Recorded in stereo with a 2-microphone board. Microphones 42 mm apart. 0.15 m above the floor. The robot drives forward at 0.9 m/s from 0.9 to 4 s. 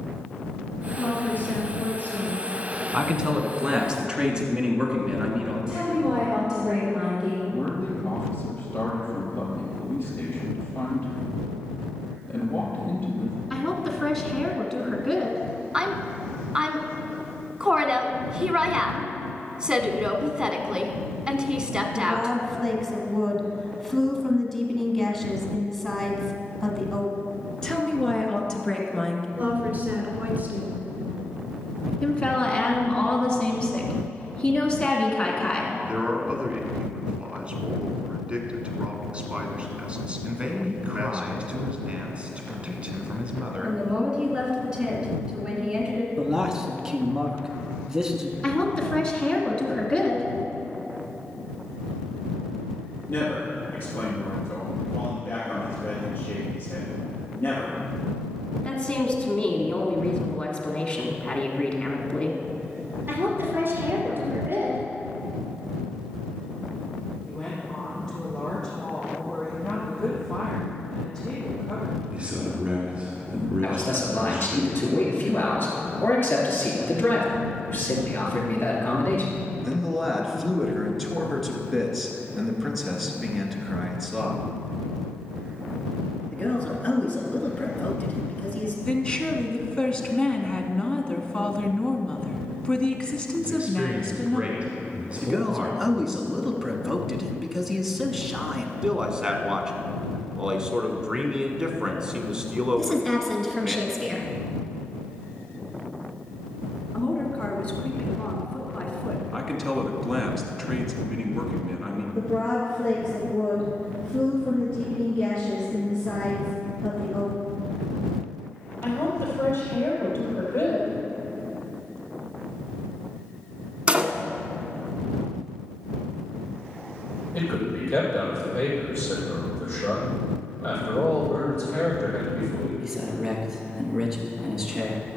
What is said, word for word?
I can tell at a glance the trades of many working men I meet on. Tell me why I ought to break my gate. Word that officer started from Putney Police Station to find her and walked into it. I hope the fresh air will do her good. I'm... I'm... Corridor, here I am, said Udo pathetically, and he stepped out. Loud flakes of wood flew from the deepening gashes in the sides of the oak. Tell me why I ought to break mine. Lawford sat quite still. Him fella Adam all the same sick. He no savvy Kai Kai. There are other inhuman flies all over, addicted to robbing spiders' nests. In vain he cries to his dance to protect him from his mother. From the moment he left the tent to when he entered it. Alas, said King Mark, visited. I hope the fresh air will do her good. Never, exclaimed Lorenzo, falling back on his bed and shaking his head. Never. That seems to me the only reasonable explanation, Patty agreed amicably. I hope the fresh air will do her good. He went on to a large hall where he found a good fire and a table covered. He saw the rabbits and ribs. I was thus obliged either to wait a few hours or accept a seat with the driver, who simply offered me that accommodation. Then the lad flew at her and tore her to bits, and the princess began to cry and sob. The girls are always a little provoked at him because he is... Then surely the first man had neither father nor mother, for the existence of man is great. The girls are always a little provoked at him because he is so shy. Still I sat watching, while a sort of dreamy indifference seemed to steal over. This is absent from Shakespeare. A motor car was creeping along foot by foot. I can tell at a glance the trades of many working men I mean. The broad flakes of wood flew from the deepening gashes in the sides of the oak. I hope the fresh air will do her good. It couldn't be kept out of the papers, said Earl with a shrug. After all, Bernard's character had to be fully. He sat erect and rigid in his chair.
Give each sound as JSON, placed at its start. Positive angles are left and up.
{"t": 1.0, "sound": "a woman speaking", "side_deg": 50, "distance_m": 2.0}
{"t": 2.9, "sound": "a man speaking", "side_deg": -25, "distance_m": 1.4}
{"t": 5.7, "sound": "a woman speaking", "side_deg": -10, "distance_m": 4.5}
{"t": 7.4, "sound": "a man speaking", "side_deg": 55, "distance_m": 3.0}
{"t": 13.5, "sound": "a woman speaking", "side_deg": 5, "distance_m": 1.4}
{"t": 15.7, "sound": "a woman speaking", "side_deg": -20, "distance_m": 1.0}
{"t": 21.9, "sound": "a woman speaking", "side_deg": 5, "distance_m": 1.4}
{"t": 27.6, "sound": "a woman speaking", "side_deg": 15, "distance_m": 1.5}
{"t": 29.4, "sound": "a woman speaking", "side_deg": -40, "distance_m": 2.0}
{"t": 32.0, "sound": "a woman speaking", "side_deg": 30, "distance_m": 1.8}
{"t": 35.9, "sound": "a man speaking", "side_deg": -25, "distance_m": 1.4}
{"t": 40.2, "sound": "a man speaking", "side_deg": -30, "distance_m": 1.4}
{"t": 43.6, "sound": "a woman speaking", "side_deg": -15, "distance_m": 2.0}
{"t": 46.2, "sound": "a man speaking", "side_deg": -10, "distance_m": 1.2}
{"t": 48.4, "sound": "a woman speaking", "side_deg": 25, "distance_m": 1.8}
{"t": 53.1, "sound": "a man speaking", "side_deg": 45, "distance_m": 3.0}
{"t": 58.6, "sound": "a woman speaking", "side_deg": 30, "distance_m": 1.5}
{"t": 63.1, "sound": "a woman speaking", "side_deg": -50, "distance_m": 3.0}
{"t": 67.2, "sound": "a woman speaking", "side_deg": 15, "distance_m": 3.0}
{"t": 72.1, "sound": "a man speaking", "side_deg": -25, "distance_m": 1.5}
{"t": 73.6, "sound": "a man speaking", "side_deg": 55, "distance_m": 3.0}
{"t": 79.6, "sound": "a man speaking", "side_deg": 0, "distance_m": 1.8}
{"t": 86.3, "sound": "a man speaking", "side_deg": 35, "distance_m": 2.0}
{"t": 88.8, "sound": "a woman speaking", "side_deg": 25, "distance_m": 1.1}
{"t": 93.4, "sound": "a man speaking", "side_deg": -30, "distance_m": 1.4}
{"t": 95.2, "sound": "a man speaking", "side_deg": 0, "distance_m": 1.1}
{"t": 98.8, "sound": "a man speaking", "side_deg": -20, "distance_m": 1.0}
{"t": 102.8, "sound": "a woman speaking", "side_deg": 5, "distance_m": 1.7}
{"t": 106.9, "sound": "a woman speaking", "side_deg": 35, "distance_m": 1.7}
{"t": 109.3, "sound": "a man speaking", "side_deg": 5, "distance_m": 1.5}
{"t": 112.2, "sound": "a woman speaking", "side_deg": 25, "distance_m": 2.5}
{"t": 118.8, "sound": "a woman speaking", "side_deg": 65, "distance_m": 3.0}
{"t": 123.9, "sound": "a door slam", "side_deg": -30, "distance_m": 0.7}
{"t": 127.3, "sound": "a man speaking", "side_deg": 40, "distance_m": 4.5}
{"t": 132.8, "sound": "a man speaking", "side_deg": -5, "distance_m": 2.5}